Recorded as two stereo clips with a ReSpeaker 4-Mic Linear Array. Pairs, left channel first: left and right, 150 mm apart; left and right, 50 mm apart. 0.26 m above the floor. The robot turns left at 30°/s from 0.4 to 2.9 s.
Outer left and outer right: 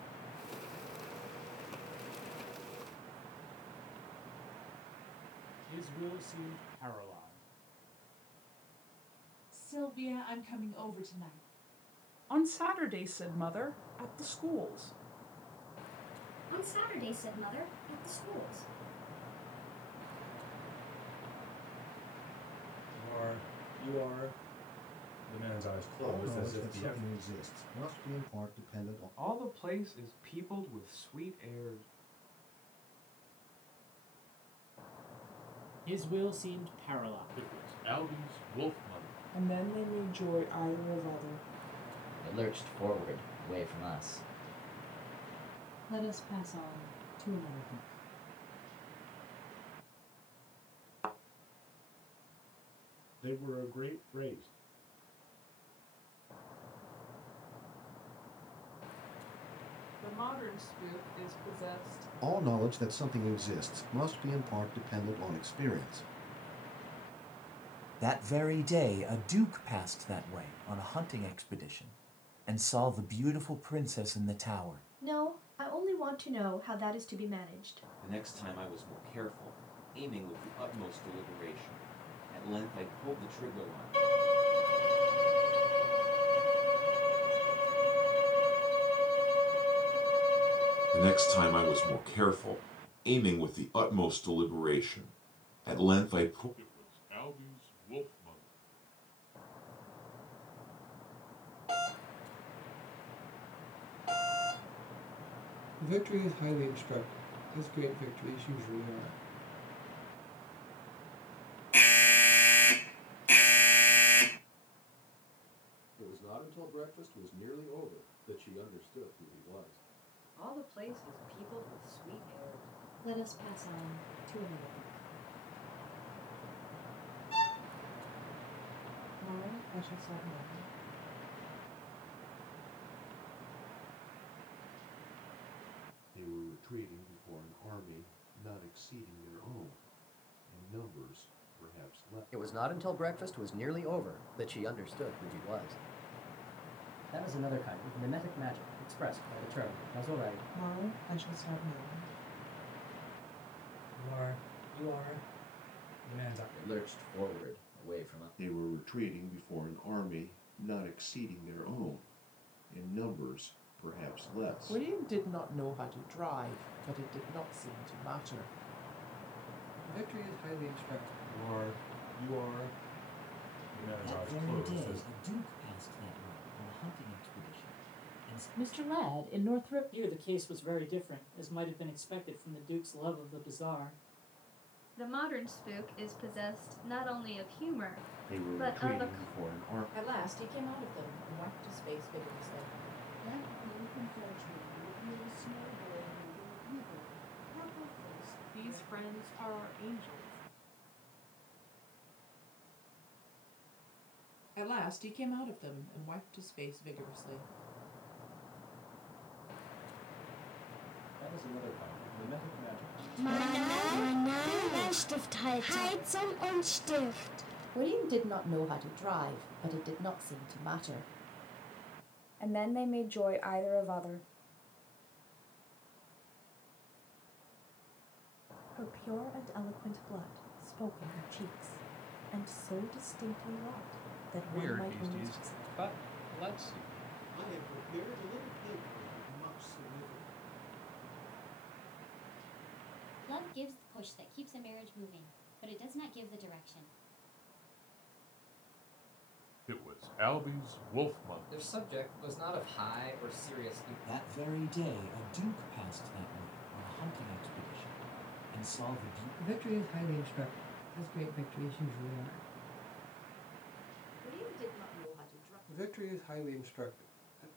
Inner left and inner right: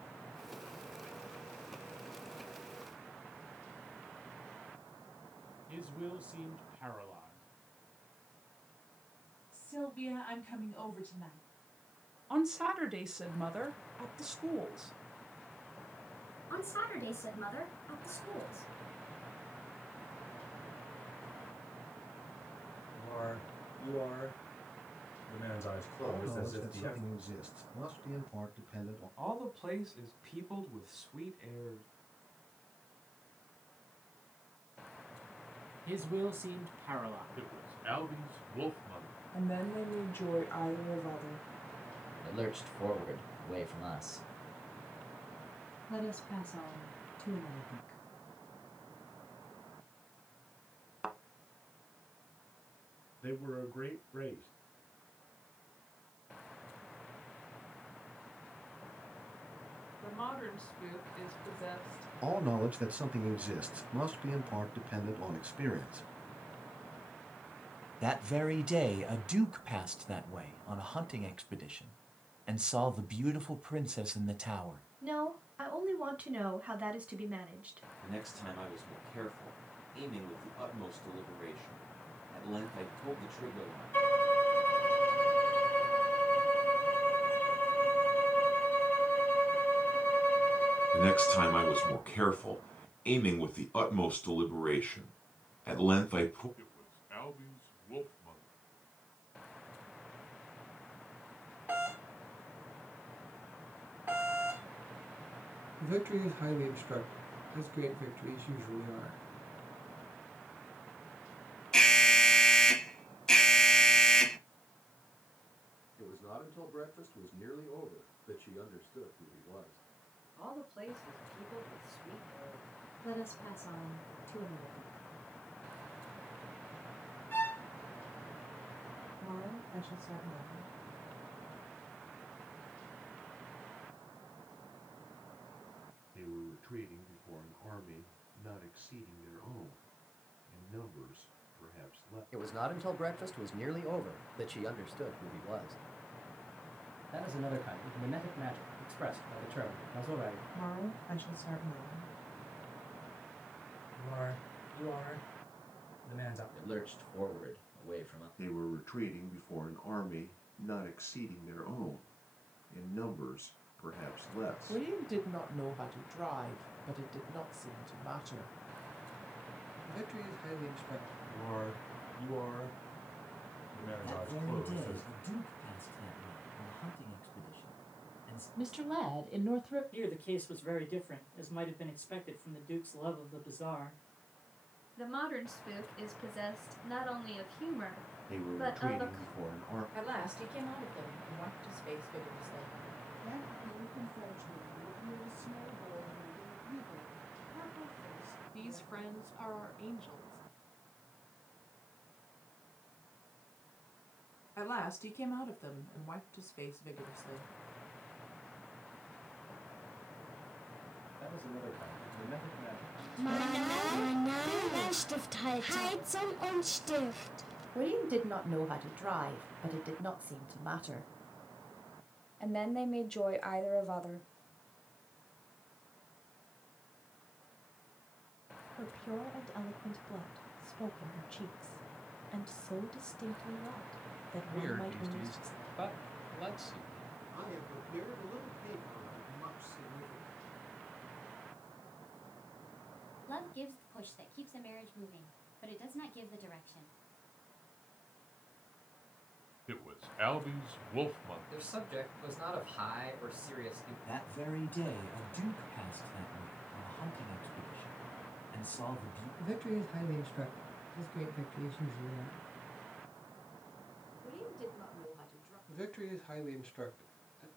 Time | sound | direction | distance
5.7 | a man speaking | 30° right (ahead or behind) | 1.4 m
9.5 | a woman speaking | 35° left (ahead or behind) | 1.8 m
12.3 | a woman speaking | 10° right (ahead or behind) | 1.0 m
16.5 | a woman speaking | 60° left (ahead or behind) | 3.5 m
23.0 | a man speaking | 70° left (ahead or behind) | 3 m
26.0 | a man speaking | 25° right (ahead or behind) | 4 m
29.2 | a man speaking | 10° right (ahead or behind) | 2 m
35.9 | a man speaking | 55° right (ahead or behind) | 1.7 m
37.4 | a man speaking | 35° right (ahead or behind) | 3 m
39.3 | a woman speaking | 55° left (ahead or behind) | 3 m
42.2 | a man speaking | 10° right (ahead or behind) | 2 m
45.9 | a woman speaking | 25° left (ahead or behind) | 4 m
51.0 | a thud | 15° right (ahead or behind) | 0.8 m
53.2 | a man speaking | 35° left (ahead or behind) | 4.5 m
60.0 | a woman speaking | 25° left (ahead or behind) | 1.7 m
62.2 | a man speaking | 30° right (ahead or behind) | 1.3 m
68.0 | a man speaking | 20° right (ahead or behind) | 1.0 m
75.0 | a woman speaking | 30° right (ahead or behind) | 2.5 m
78.0 | a man speaking | 5° right (ahead or behind) | 2 m
83.9 | a violin | 45° left (ahead or behind) | 4 m
90.9 | a man speaking | 30° left (ahead or behind) | 2.5 m
96.6 | a man speaking | 50° left (ahead or behind) | 1.4 m
101.7 | a doorbell | 40° right (ahead or behind) | 2.5 m
105.8 | a man speaking | 55° right (ahead or behind) | 2.5 m
111.7 | an alarm | 15° left (ahead or behind) | 0.8 m
116.0 | a man speaking | 45° left (ahead or behind) | 3 m
120.4 | a man speaking | 5° right (ahead or behind) | 3.5 m
123.0 | a woman speaking | 55° left (ahead or behind) | 3 m
127.3 | a violin | 40° left (ahead or behind) | 0.5 m
129.2 | a woman speaking | 35° right (ahead or behind) | 1.6 m
136.1 | a man speaking | 35° right (ahead or behind) | 4 m
142.3 | a man speaking | centre (ahead or behind) | 0.9 m
147.1 | a man speaking | 25° right (ahead or behind) | 1.7 m
150.5 | a woman speaking | 45° left (ahead or behind) | 1.6 m
154.0 | a man speaking | 65° left (ahead or behind) | 3 m
156.6 | a man speaking | 25° left (ahead or behind) | 3 m
158.4 | a man speaking | 65° left (ahead or behind) | 2 m
164.7 | a woman speaking | centre (ahead or behind) | 1.0 m
169.8 | a man speaking | 10° right (ahead or behind) | 2.0 m
171.3 | a man speaking | 35° left (ahead or behind) | 2.5 m
174.0 | a man speaking | 50° left (ahead or behind) | 2.5 m
178.6 | a woman speaking | 10° right (ahead or behind) | 1.1 m
179.9 | a man speaking | 35° left (ahead or behind) | 4 m
185.0 | a woman speaking | 5° left (ahead or behind) | 3 m
188.3 | a man speaking | 15° right (ahead or behind) | 1.7 m
189.9 | a woman speaking | 20° right (ahead or behind) | 3.5 m
193.2 | a woman speaking | 55° right (ahead or behind) | 1.9 m
198.5 | a woman speaking | 10° left (ahead or behind) | 1.9 m
204.6 | a woman speaking | 65° left (ahead or behind) | 2 m
211.2 | a man speaking | 35° left (ahead or behind) | 1.6 m
213.0 | a cupboard door | centre (ahead or behind) | 0.6 m
217.8 | a woman speaking | 30° right (ahead or behind) | 1.1 m
222.4 | a woman speaking | 15° left (ahead or behind) | 1.1 m
228.8 | a woman speaking | 20° left (ahead or behind) | 1.4 m
234.5 | a man speaking | 5° right (ahead or behind) | 1.1 m
237.3 | a man speaking | 45° right (ahead or behind) | 2.5 m
243.3 | a woman speaking | 40° left (ahead or behind) | 1.7 m
249.7 | a man speaking | 25° right (ahead or behind) | 1.0 m
251.5 | a man speaking | 30° right (ahead or behind) | 3.5 m
254.1 | a man speaking | 40° left (ahead or behind) | 1.9 m
259.4 | a man speaking | 15° left (ahead or behind) | 4 m
264.2 | a woman speaking | centre (ahead or behind) | 3.5 m
265.7 | a man speaking | 20° left (ahead or behind) | 1.9 m